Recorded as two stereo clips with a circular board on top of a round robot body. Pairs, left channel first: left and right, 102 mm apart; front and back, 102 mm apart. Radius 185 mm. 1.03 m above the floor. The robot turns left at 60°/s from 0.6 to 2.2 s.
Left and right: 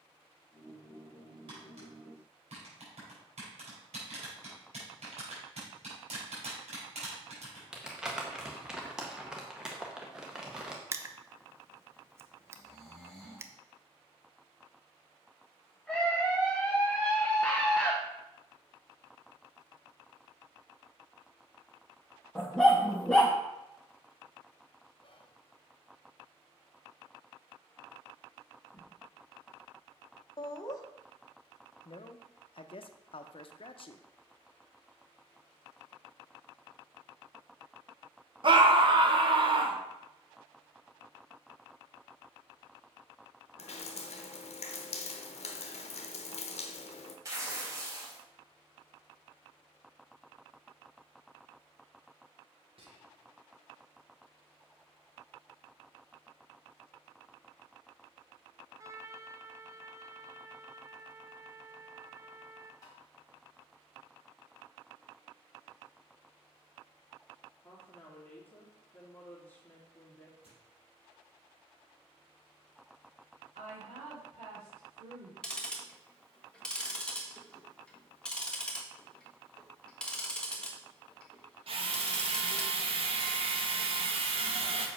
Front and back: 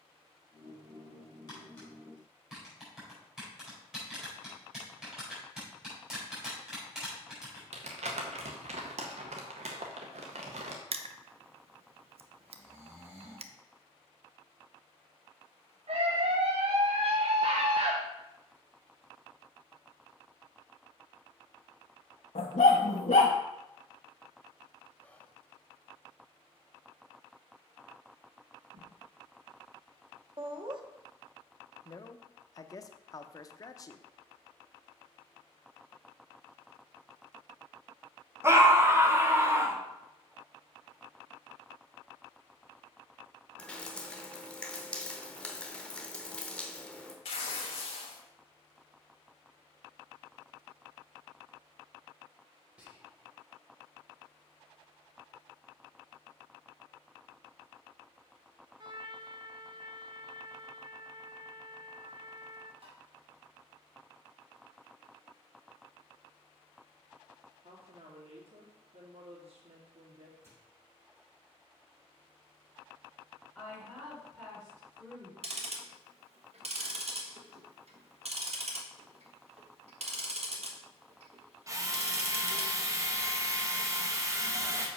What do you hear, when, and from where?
1.5 s tapping: 55° right, 4.5 m; by 7.6 s 95° right, 4.5 m
7.7 s crumpling: 175° right, 0.7 m
10.9 s crushing: 155° right, 0.5 m
12.4 s snoring: straight behind, 2.5 m
15.9 s a scream: 175° left, 1.1 m
22.4 s a dog barking: 10° left, 0.5 m
25.0 s whispering: 75° left, 1.1 m
28.7 s a whoosh: 170° left, 1.4 m
30.4 s laughter: 140° left, 1.1 m
31.9 s a man speaking: 55° left, 0.6 m
38.4 s a scream: 115° right, 1.5 m
43.6 s dripping: 80° left, 0.8 m
47.2 s tearing paper: 30° right, 0.6 m
52.8 s whispering: 105° right, 1.4 m
58.8 s a trumpet: 145° right, 0.7 m
62.8 s tapping: 145° left, 1.8 m
67.6 s a woman speaking: 165° left, 2.5 m
70.4 s a squeak: 110° right, 4.5 m
73.5 s a woman speaking: 85° right, 4 m
75.4 s ticking: 170° left, 1.5 m
81.7 s a drill: 120° right, 1.0 m